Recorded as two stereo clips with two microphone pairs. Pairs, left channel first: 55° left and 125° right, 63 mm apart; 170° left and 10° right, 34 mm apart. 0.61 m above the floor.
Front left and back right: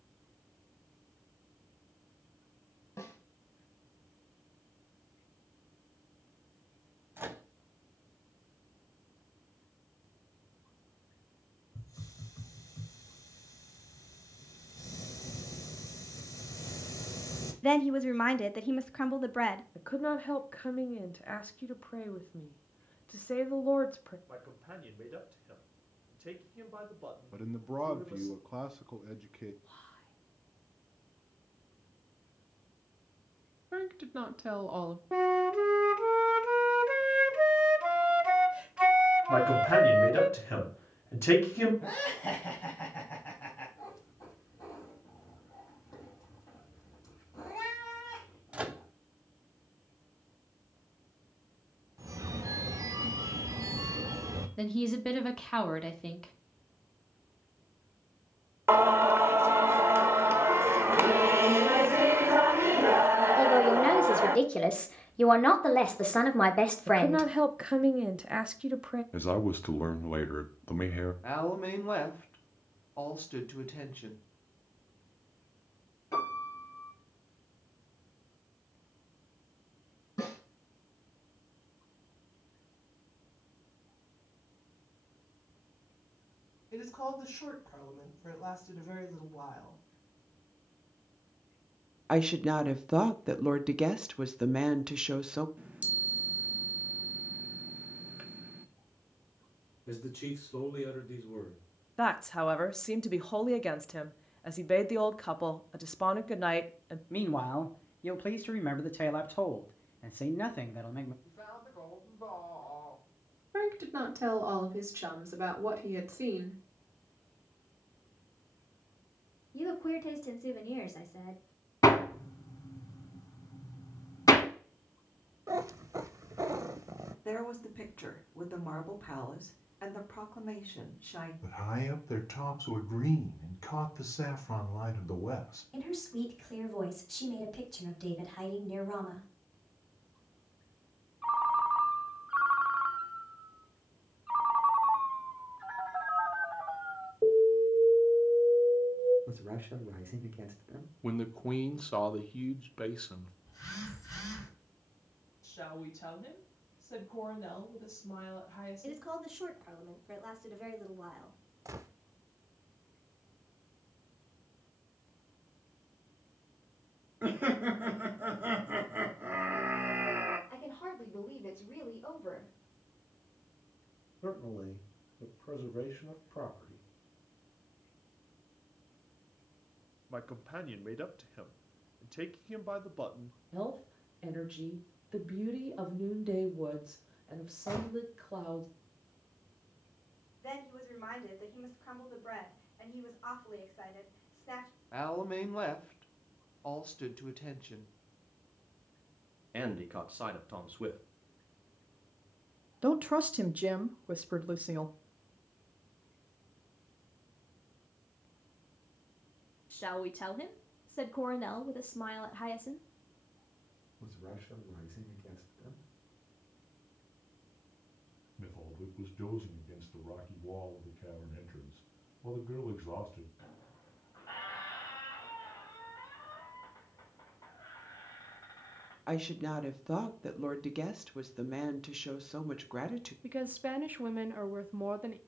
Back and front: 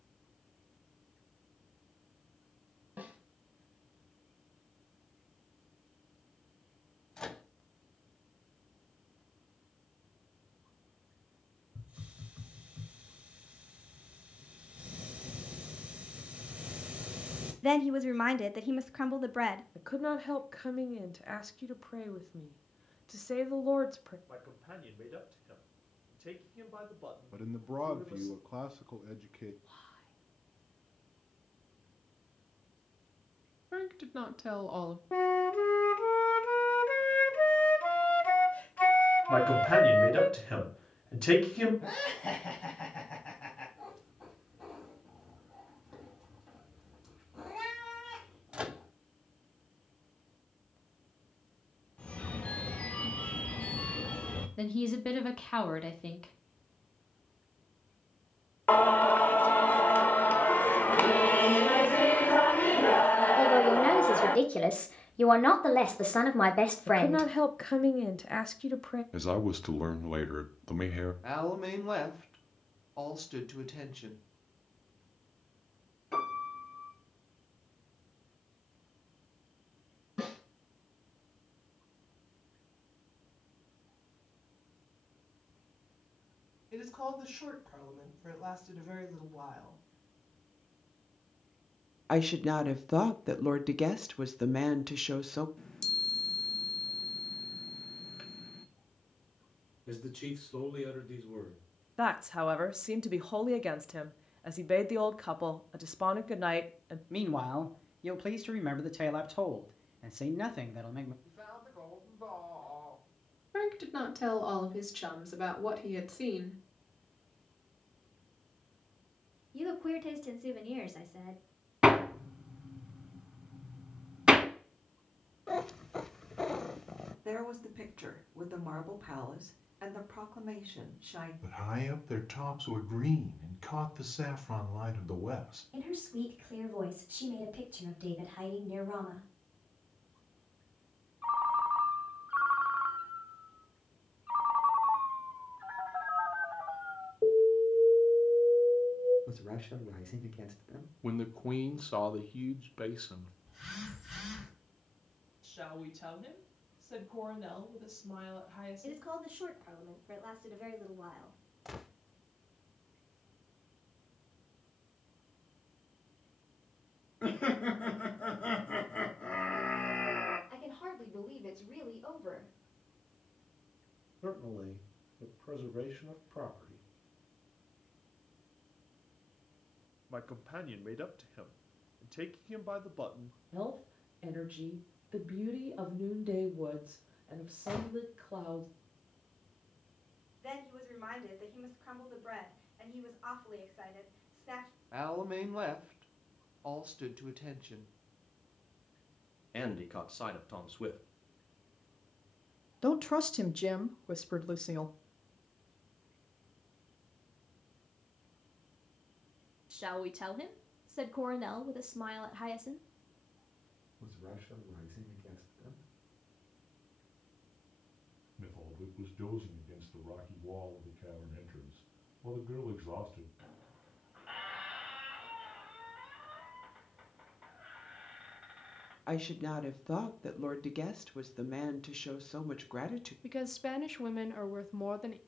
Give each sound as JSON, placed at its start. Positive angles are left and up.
{"t": 3.0, "sound": "a snare drum", "azimuth_deg": 20, "distance_m": 1.2}
{"t": 7.2, "sound": "a microwave", "azimuth_deg": -135, "distance_m": 0.7}
{"t": 11.8, "sound": "a hiss", "azimuth_deg": 40, "distance_m": 1.0}
{"t": 17.6, "sound": "a woman speaking", "azimuth_deg": 25, "distance_m": 0.6}
{"t": 19.8, "sound": "a woman speaking", "azimuth_deg": 85, "distance_m": 0.7}
{"t": 24.3, "sound": "a man speaking", "azimuth_deg": -60, "distance_m": 1.7}
{"t": 27.3, "sound": "a man speaking", "azimuth_deg": -50, "distance_m": 0.6}
{"t": 29.6, "sound": "whispering", "azimuth_deg": 120, "distance_m": 3.5}
{"t": 33.7, "sound": "a woman speaking", "azimuth_deg": -75, "distance_m": 0.7}
{"t": 35.1, "sound": "a flute", "azimuth_deg": 170, "distance_m": 0.6}
{"t": 39.3, "sound": "a man speaking", "azimuth_deg": 100, "distance_m": 3.5}
{"t": 41.8, "sound": "laughter", "azimuth_deg": 115, "distance_m": 3.5}
{"t": 43.8, "sound": "a cat meowing", "azimuth_deg": 65, "distance_m": 5.0}
{"t": 48.5, "sound": "a microwave", "azimuth_deg": -60, "distance_m": 0.7}
{"t": 52.0, "sound": "a phone ringing", "azimuth_deg": -145, "distance_m": 0.7}
{"t": 54.6, "sound": "a woman speaking", "azimuth_deg": 130, "distance_m": 1.1}
{"t": 58.7, "sound": "singing", "azimuth_deg": -175, "distance_m": 0.7}
{"t": 63.4, "sound": "a man speaking", "azimuth_deg": 125, "distance_m": 1.1}
{"t": 66.9, "sound": "a woman speaking", "azimuth_deg": -170, "distance_m": 0.6}
{"t": 69.1, "sound": "a man speaking", "azimuth_deg": 85, "distance_m": 0.7}
{"t": 71.2, "sound": "a woman speaking", "azimuth_deg": 85, "distance_m": 1.2}
{"t": 76.1, "sound": "a piano", "azimuth_deg": 90, "distance_m": 4.0}
{"t": 80.2, "sound": "a snare drum", "azimuth_deg": 65, "distance_m": 4.5}
{"t": 86.7, "sound": "a woman speaking", "azimuth_deg": 70, "distance_m": 5.0}
{"t": 92.1, "sound": "a woman speaking", "azimuth_deg": -70, "distance_m": 0.5}
{"t": 95.6, "sound": "a chime", "azimuth_deg": -145, "distance_m": 0.8}
{"t": 99.9, "sound": "a man speaking", "azimuth_deg": 95, "distance_m": 4.0}
{"t": 102.0, "sound": "a woman speaking", "azimuth_deg": -5, "distance_m": 0.6}
{"t": 107.1, "sound": "a man speaking", "azimuth_deg": 40, "distance_m": 0.9}
{"t": 111.2, "sound": "a man speaking", "azimuth_deg": 70, "distance_m": 4.5}
{"t": 113.5, "sound": "a woman speaking", "azimuth_deg": -100, "distance_m": 1.8}
{"t": 119.5, "sound": "a woman speaking", "azimuth_deg": 70, "distance_m": 1.6}
{"t": 121.8, "sound": "hammering", "azimuth_deg": 50, "distance_m": 1.2}
{"t": 125.5, "sound": "a cat meowing", "azimuth_deg": -115, "distance_m": 0.5}
{"t": 127.2, "sound": "a woman speaking", "azimuth_deg": 5, "distance_m": 1.8}
{"t": 131.4, "sound": "a man speaking", "azimuth_deg": 70, "distance_m": 1.6}
{"t": 135.7, "sound": "a woman speaking", "azimuth_deg": -30, "distance_m": 4.0}
{"t": 141.2, "sound": "a ringtone", "azimuth_deg": -45, "distance_m": 0.7}
{"t": 147.2, "sound": "an alarm", "azimuth_deg": -55, "distance_m": 3.5}
{"t": 149.3, "sound": "a man speaking", "azimuth_deg": -150, "distance_m": 1.3}
{"t": 151.0, "sound": "a man speaking", "azimuth_deg": 125, "distance_m": 0.8}
{"t": 153.5, "sound": "a phone buzzing", "azimuth_deg": 70, "distance_m": 5.0}
{"t": 155.4, "sound": "a woman speaking", "azimuth_deg": 75, "distance_m": 4.0}
{"t": 158.8, "sound": "a woman speaking", "azimuth_deg": -45, "distance_m": 1.8}
{"t": 161.7, "sound": "a gunshot", "azimuth_deg": -95, "distance_m": 0.6}
{"t": 167.2, "sound": "laughter", "azimuth_deg": -170, "distance_m": 1.2}
{"t": 170.5, "sound": "a woman speaking", "azimuth_deg": 100, "distance_m": 2.0}
{"t": 174.2, "sound": "a man speaking", "azimuth_deg": 80, "distance_m": 2.5}
{"t": 180.1, "sound": "a man speaking", "azimuth_deg": -55, "distance_m": 0.7}
{"t": 183.5, "sound": "a woman speaking", "azimuth_deg": -50, "distance_m": 2.5}
{"t": 187.7, "sound": "a gunshot", "azimuth_deg": 55, "distance_m": 2.5}
{"t": 190.4, "sound": "a woman speaking", "azimuth_deg": 55, "distance_m": 4.0}
{"t": 194.9, "sound": "a woman speaking", "azimuth_deg": 0, "distance_m": 0.9}
{"t": 199.5, "sound": "a man speaking", "azimuth_deg": -160, "distance_m": 0.9}
{"t": 202.8, "sound": "a woman speaking", "azimuth_deg": -165, "distance_m": 0.6}
{"t": 209.7, "sound": "a woman speaking", "azimuth_deg": 25, "distance_m": 0.6}
{"t": 214.0, "sound": "a man speaking", "azimuth_deg": -10, "distance_m": 2.5}
{"t": 218.4, "sound": "a man speaking", "azimuth_deg": 0, "distance_m": 3.0}
{"t": 223.4, "sound": "a squeak", "azimuth_deg": 55, "distance_m": 1.9}
{"t": 229.1, "sound": "a woman speaking", "azimuth_deg": 165, "distance_m": 0.8}
{"t": 233.2, "sound": "a woman speaking", "azimuth_deg": -115, "distance_m": 0.7}